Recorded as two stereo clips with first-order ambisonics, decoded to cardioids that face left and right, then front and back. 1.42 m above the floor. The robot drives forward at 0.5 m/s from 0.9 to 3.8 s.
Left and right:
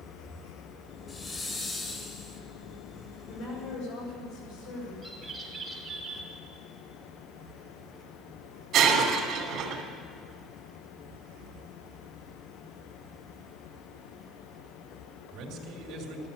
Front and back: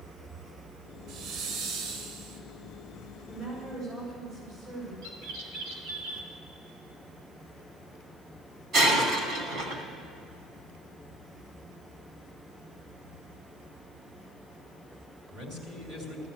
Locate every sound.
1.1 s a hiss: 155° left, 1.5 m; by 2.4 s 165° left, 1.9 m
3.3 s a woman speaking: 125° left, 7.5 m
5.0 s a bird: 165° right, 4 m
8.7 s breaking glass: 135° right, 2.5 m
15.3 s a man speaking: 125° right, 3.5 m